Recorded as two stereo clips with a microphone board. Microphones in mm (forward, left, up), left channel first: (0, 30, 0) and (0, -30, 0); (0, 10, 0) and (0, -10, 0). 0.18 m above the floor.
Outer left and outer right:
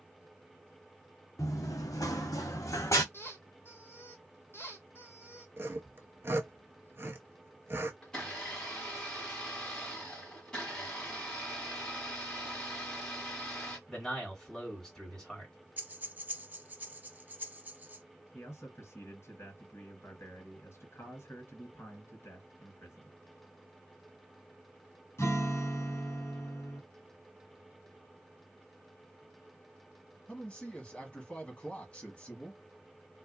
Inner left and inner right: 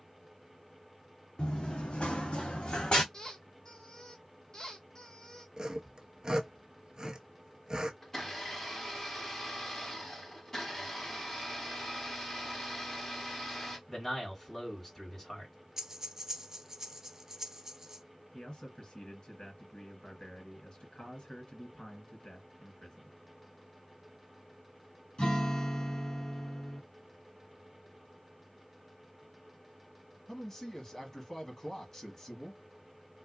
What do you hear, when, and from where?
1.4 s running footsteps: 65° left (ahead or behind), 0.8 m; by 3.0 s 50° left (ahead or behind), 0.9 m
3.1 s a squeak: 40° left (ahead or behind), 0.8 m
5.6 s sawing: 40° right (ahead or behind), 0.6 m
8.0 s a blender: 15° left (ahead or behind), 1.6 m
13.9 s a man speaking: 10° left (ahead or behind), 2.0 m
15.8 s breathing: 30° right (ahead or behind), 0.5 m
18.3 s a man speaking: 40° left (ahead or behind), 1.9 m
25.2 s a guitar: 50° left (ahead or behind), 1.3 m
30.3 s a man speaking: 20° left (ahead or behind), 1.0 m